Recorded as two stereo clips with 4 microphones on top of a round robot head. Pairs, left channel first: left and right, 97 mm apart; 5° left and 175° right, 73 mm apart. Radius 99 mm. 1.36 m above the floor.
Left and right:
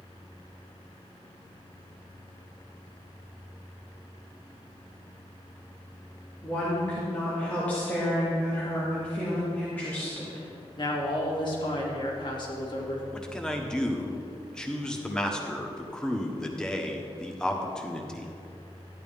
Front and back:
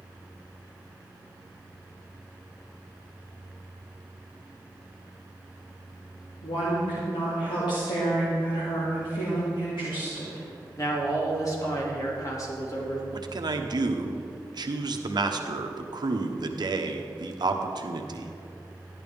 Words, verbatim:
One could not help staring at her and feeling interested. Now all this fine air castle was over. What can I do? Choose the master, the crew, the day, the opportunity.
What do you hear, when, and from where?
6.4 s a woman speaking: 15° left, 2 m
10.8 s a woman speaking: 50° left, 2.5 m
13.1 s a man speaking: 175° left, 1.0 m